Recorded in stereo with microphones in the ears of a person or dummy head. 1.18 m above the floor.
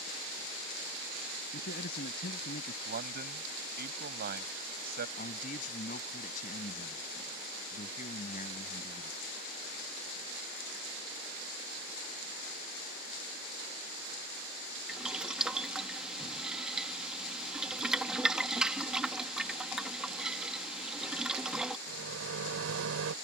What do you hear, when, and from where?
1.5 s a man speaking: 45° left (ahead or behind)
2.9 s a man speaking: 40° right (ahead or behind)
5.2 s a man speaking: 35° left (ahead or behind)
14.9 s boiling: 10° right (ahead or behind)
21.9 s a rattle: 85° right